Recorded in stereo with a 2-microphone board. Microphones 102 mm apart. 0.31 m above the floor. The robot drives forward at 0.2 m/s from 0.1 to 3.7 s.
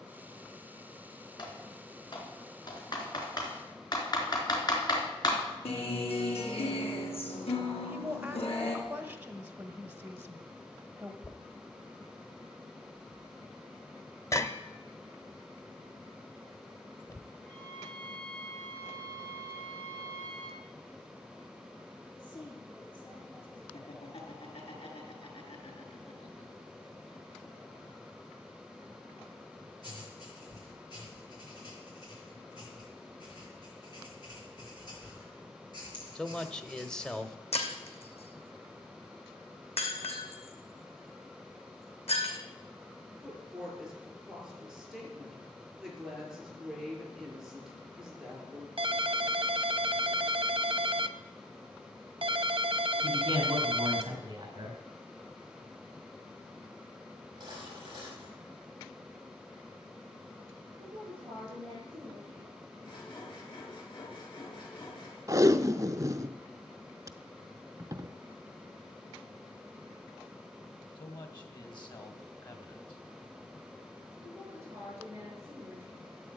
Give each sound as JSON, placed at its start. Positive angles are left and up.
{"t": 1.4, "sound": "typing on a keyboard", "side_deg": 45, "distance_m": 3.5}
{"t": 5.7, "sound": "a guitar", "side_deg": 70, "distance_m": 4.0}
{"t": 7.8, "sound": "a woman speaking", "side_deg": -15, "distance_m": 1.1}
{"t": 11.2, "sound": "knocking", "side_deg": 30, "distance_m": 1.0}
{"t": 17.4, "sound": "a violin", "side_deg": 5, "distance_m": 7.0}
{"t": 22.1, "sound": "a woman speaking", "side_deg": 45, "distance_m": 9.0}
{"t": 23.7, "sound": "laughter", "side_deg": 70, "distance_m": 3.5}
{"t": 29.8, "sound": "writing", "side_deg": 45, "distance_m": 6.5}
{"t": 36.1, "sound": "a man speaking", "side_deg": 5, "distance_m": 1.0}
{"t": 37.5, "sound": "breaking glass", "side_deg": 85, "distance_m": 2.0}
{"t": 43.1, "sound": "a woman speaking", "side_deg": -5, "distance_m": 6.0}
{"t": 48.8, "sound": "a ringtone", "side_deg": -60, "distance_m": 0.5}
{"t": 53.0, "sound": "a man speaking", "side_deg": -40, "distance_m": 3.5}
{"t": 57.2, "sound": "cutlery clinking", "side_deg": -45, "distance_m": 6.0}
{"t": 60.8, "sound": "a woman speaking", "side_deg": -60, "distance_m": 8.0}
{"t": 62.8, "sound": "sawing", "side_deg": 45, "distance_m": 5.5}
{"t": 65.3, "sound": "tape being pulled", "side_deg": -35, "distance_m": 0.6}
{"t": 71.0, "sound": "a man speaking", "side_deg": 50, "distance_m": 2.0}
{"t": 74.2, "sound": "a woman speaking", "side_deg": -25, "distance_m": 6.0}